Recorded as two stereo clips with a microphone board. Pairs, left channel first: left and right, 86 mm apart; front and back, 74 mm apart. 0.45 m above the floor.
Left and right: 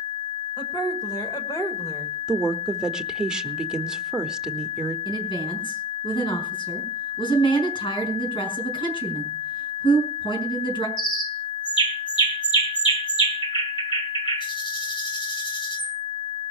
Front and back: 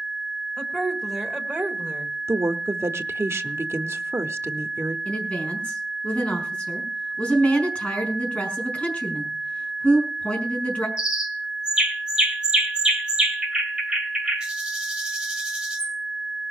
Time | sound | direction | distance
0.6 | a woman speaking | 80° left | 2 m
2.3 | a woman speaking | 165° right | 0.9 m
5.0 | a woman speaking | 75° left | 5 m
11.0 | a bird | 105° left | 2.5 m